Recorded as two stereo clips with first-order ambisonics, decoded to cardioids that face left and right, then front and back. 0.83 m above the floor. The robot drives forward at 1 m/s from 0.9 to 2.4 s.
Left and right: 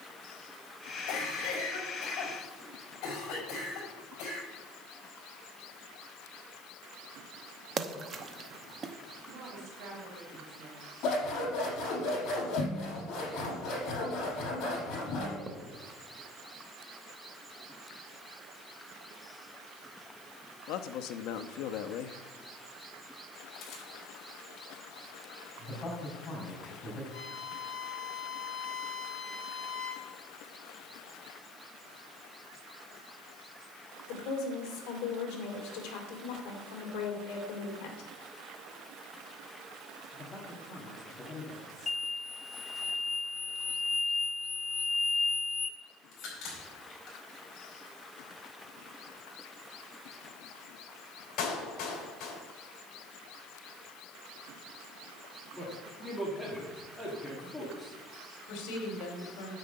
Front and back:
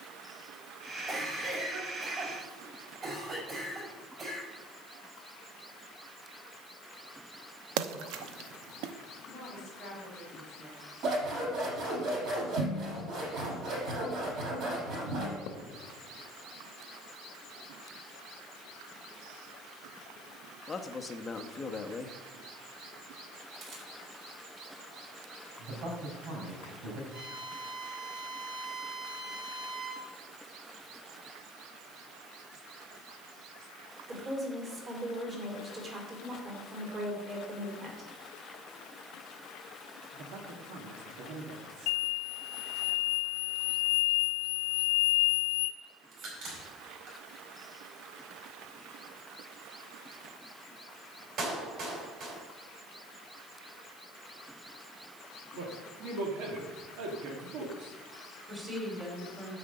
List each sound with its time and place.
1.1 s a cough: 105° left, 5 m; by 4.5 s 120° left, 5.5 m
7.8 s a splash: 155° right, 0.8 m
9.3 s a woman speaking: 105° right, 4.5 m
11.0 s scissors: 135° left, 6 m
15.5 s a thud: 20° right, 0.9 m
20.7 s a man speaking: 70° left, 0.8 m
23.6 s a camera shutter: 135° left, 3.5 m
25.6 s a man speaking: 170° left, 4.5 m
27.1 s a violin: 155° left, 6 m
34.1 s a woman speaking: 115° left, 3 m
40.1 s a man speaking: 175° left, 1.8 m
41.9 s an explosion: 10° left, 0.7 m
46.1 s a crack: 135° left, 4.5 m
51.4 s a clap: 135° left, 4.5 m
55.6 s a man speaking: straight behind, 2 m
58.5 s a woman speaking: 105° left, 2.5 m